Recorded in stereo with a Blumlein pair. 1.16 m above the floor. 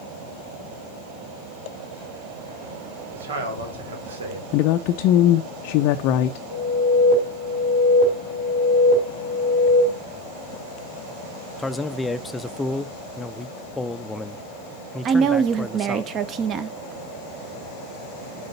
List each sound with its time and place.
3.1 s a man speaking: 70° right, 2.5 m
4.5 s a woman speaking: 40° left, 0.6 m
6.5 s an alarm: 65° right, 5 m
11.6 s a man speaking: 10° left, 0.7 m
15.1 s a woman speaking: 30° right, 1.0 m